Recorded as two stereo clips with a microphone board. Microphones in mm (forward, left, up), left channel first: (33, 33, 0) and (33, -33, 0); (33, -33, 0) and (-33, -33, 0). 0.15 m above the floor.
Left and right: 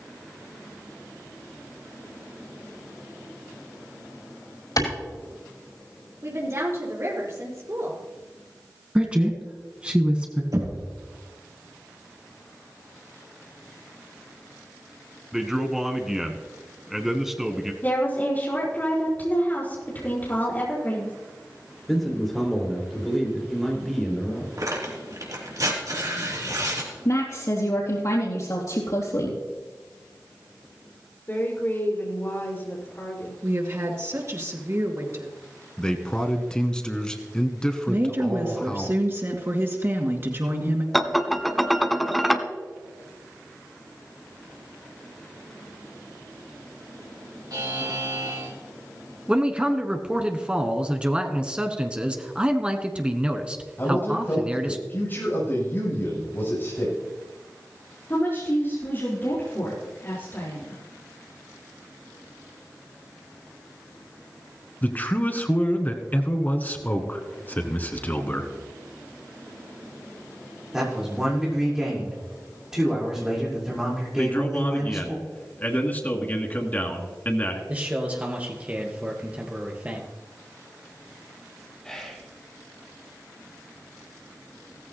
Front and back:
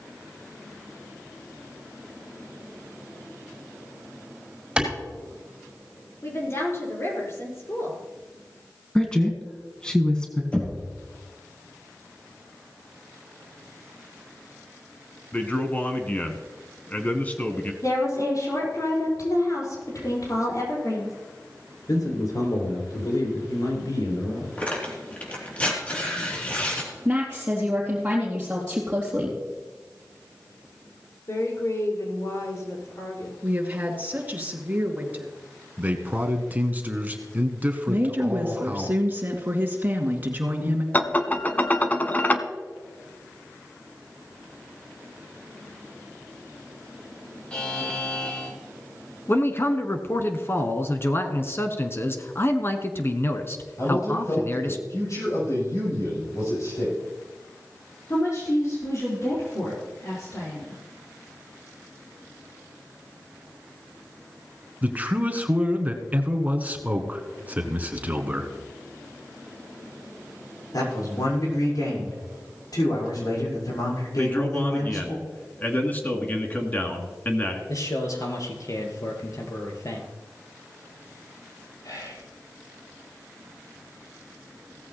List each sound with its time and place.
4.8 s a clap: 100° left, 5.5 m
6.2 s a woman speaking: 45° right, 5 m
8.9 s a woman speaking: 50° right, 1.4 m
10.5 s knocking: 70° right, 3.5 m
15.3 s a man speaking: 10° right, 1.3 m
17.8 s a woman speaking: 25° left, 5 m
21.9 s a man speaking: straight ahead, 4.5 m
24.6 s tearing paper: 70° right, 3.5 m
27.1 s a woman speaking: 105° left, 3.5 m
31.3 s a woman speaking: 35° left, 5 m
33.4 s a woman speaking: 120° right, 2.5 m
35.8 s a man speaking: 155° left, 1.4 m
37.9 s a woman speaking: 130° right, 2.5 m
40.9 s dishes clattering: 5° left, 0.8 m
47.5 s a buzzer: 75° right, 4 m
49.3 s a man speaking: 25° right, 1.3 m
53.8 s a man speaking: 35° left, 6.5 m
58.1 s a woman speaking: 35° left, 5 m
64.8 s a man speaking: 130° left, 1.4 m
70.7 s a man speaking: 10° right, 6.5 m
74.2 s a man speaking: 45° left, 2 m
77.7 s a man speaking: 25° right, 2.5 m
81.8 s whispering: 5° left, 3.5 m